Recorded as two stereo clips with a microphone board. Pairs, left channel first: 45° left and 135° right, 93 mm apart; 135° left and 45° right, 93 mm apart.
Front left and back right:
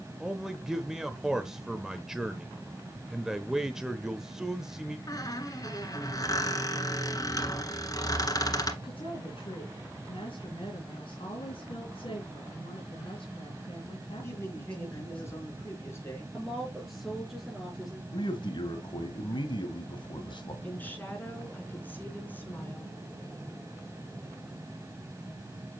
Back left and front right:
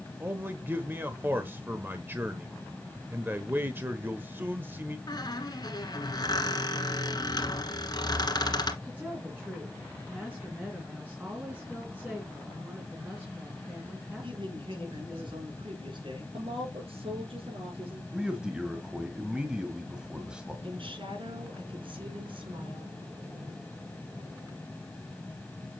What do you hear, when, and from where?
0.2 s a man speaking: 60° right, 0.9 m
5.1 s a squeak: 90° left, 1.6 m
8.8 s a woman speaking: 30° left, 3 m
14.2 s a man speaking: 15° right, 5 m
16.3 s a woman speaking: 45° right, 5.5 m
18.1 s a man speaking: 35° left, 1.6 m
20.6 s a woman speaking: 25° right, 4 m